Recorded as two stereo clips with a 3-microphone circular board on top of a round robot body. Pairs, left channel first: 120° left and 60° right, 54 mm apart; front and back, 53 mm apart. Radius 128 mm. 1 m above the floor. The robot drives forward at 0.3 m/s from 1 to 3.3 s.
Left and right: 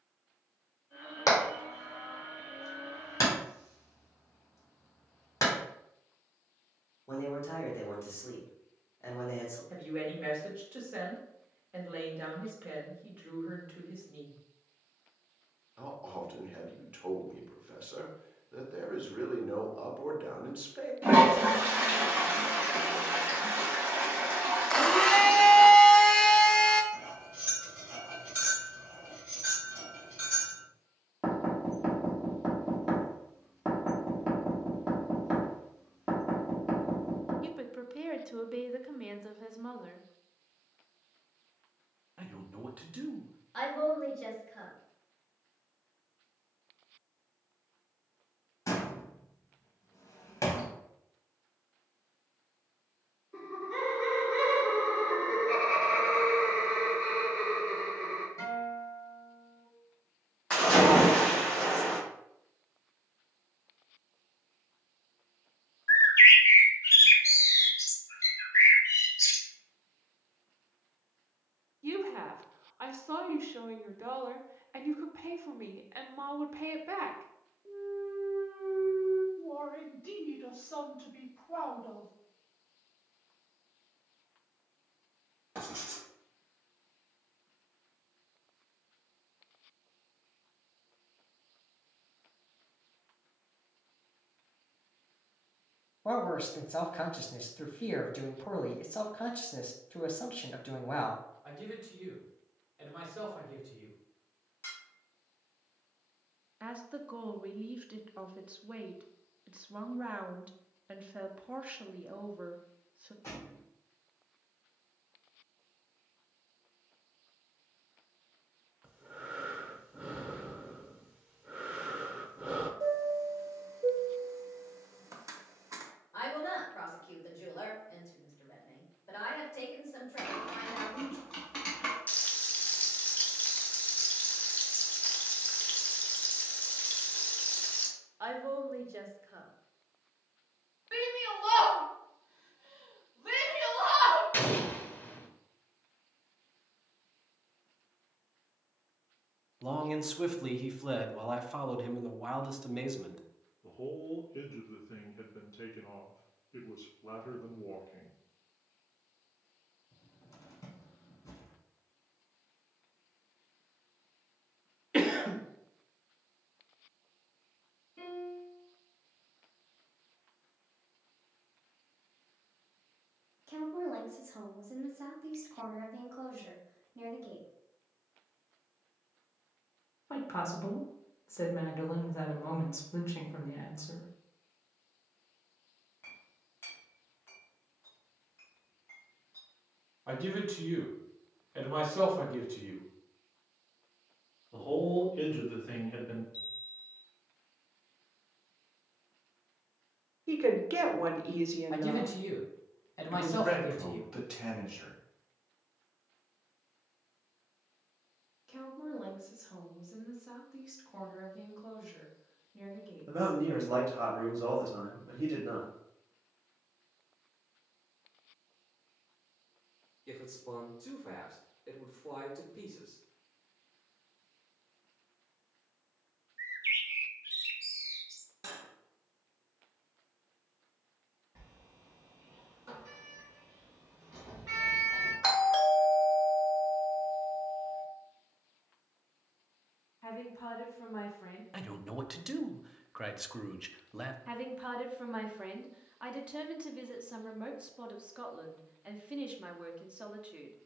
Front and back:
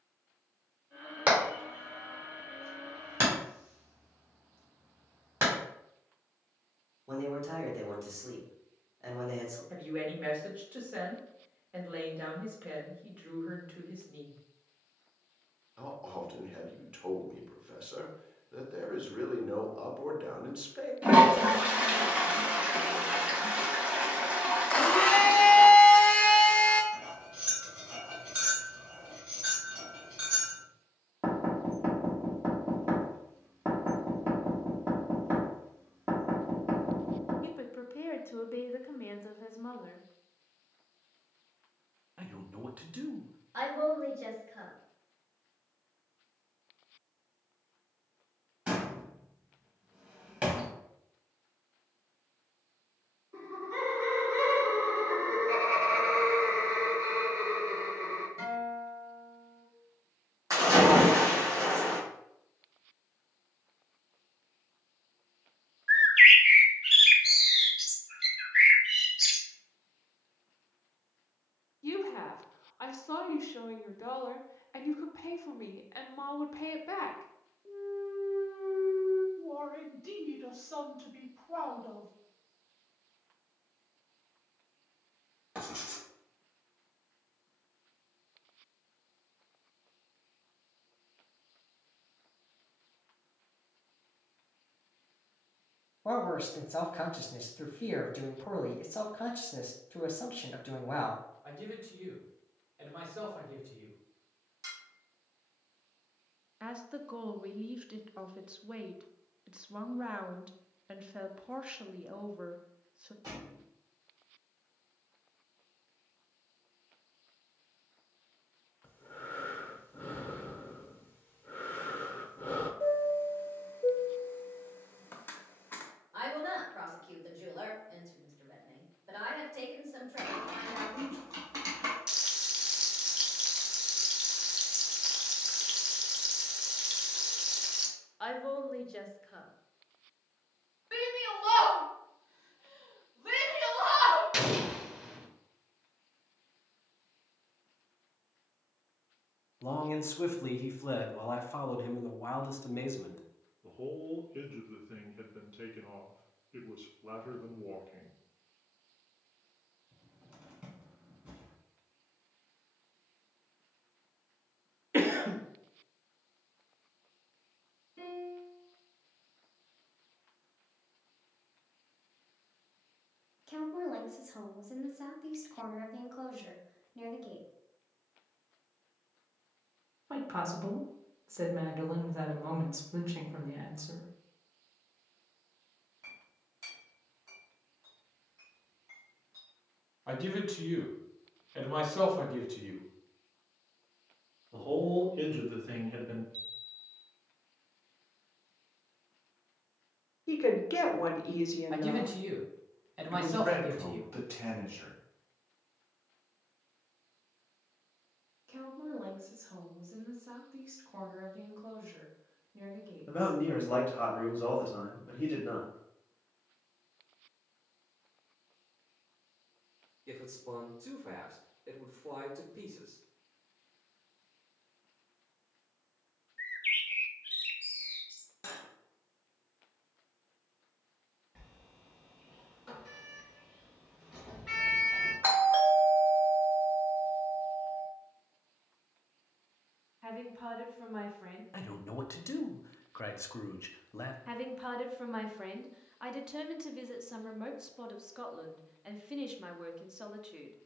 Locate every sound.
1.3 s hammering: 120° left, 1.3 m; by 5.5 s 140° left, 1.7 m
7.1 s a man speaking: 155° left, 1.6 m
9.7 s a woman speaking: 120° right, 1.1 m
15.8 s a man speaking: 115° right, 1.1 m
21.0 s a toilet flushing: 110° right, 0.8 m
24.7 s a blender: 50° left, 0.6 m
26.9 s cutlery clinking: 120° right, 1.8 m
31.2 s knocking: 135° right, 1.4 m
37.4 s a woman speaking: 15° left, 0.5 m
42.2 s a man speaking: 120° right, 0.5 m
43.5 s a woman speaking: 155° right, 1.5 m
48.7 s a door slam: 110° left, 0.8 m
53.3 s laughter: 150° right, 1.8 m
58.4 s a guitar: 150° left, 1.8 m
60.5 s a splash: 165° right, 1.6 m
65.9 s a bird: 95° left, 0.5 m
71.8 s a woman speaking: 25° right, 0.5 m
77.7 s a clunk: 110° right, 0.7 m
79.4 s a man speaking: straight behind, 1.5 m
85.5 s writing: 115° right, 1.5 m
96.0 s a man speaking: 60° left, 0.6 m
101.4 s a man speaking: 135° right, 1.8 m
104.6 s dishes clattering: 170° left, 0.8 m
106.6 s a woman speaking: 115° right, 0.6 m
113.2 s a thud: 165° left, 1.8 m
118.8 s breathing: 25° right, 0.8 m
122.8 s a chime: 55° right, 0.6 m
126.1 s a woman speaking: 155° left, 1.8 m
130.2 s typing on a keyboard: 160° right, 0.6 m
132.1 s frying: 120° left, 0.8 m
138.2 s a woman speaking: 75° right, 0.7 m
140.9 s a shout: 125° right, 1.8 m
144.3 s an explosion: 105° left, 0.7 m
149.6 s a man speaking: 20° left, 0.6 m
153.6 s a man speaking: 125° left, 1.3 m
159.9 s a cupboard door: 115° left, 1.0 m
164.9 s a cough: 135° right, 0.6 m
168.0 s a piano: 165° right, 1.8 m
173.5 s a woman speaking: 100° right, 1.2 m
180.1 s a woman speaking: 150° left, 1.1 m
186.0 s a clink: 170° left, 1.1 m
190.1 s a man speaking: 105° right, 1.5 m
194.5 s a man speaking: 175° right, 1.5 m
196.3 s a chime: 110° right, 1.0 m
200.3 s a woman speaking: 25° right, 0.6 m
201.7 s a man speaking: 120° left, 1.0 m
203.1 s a man speaking: 135° right, 1.5 m
208.5 s a woman speaking: 140° right, 1.2 m
213.1 s a man speaking: 65° right, 0.7 m
220.1 s a man speaking: 150° right, 1.6 m
226.4 s a bird: 55° right, 0.6 m
228.4 s cutlery clinking: 40° right, 0.6 m
231.3 s a sliding door: 95° right, 1.0 m
235.2 s a doorbell: 135° right, 1.1 m
240.0 s a woman speaking: 115° left, 1.0 m
241.5 s a man speaking: 25° left, 0.5 m
244.3 s a woman speaking: 110° right, 0.7 m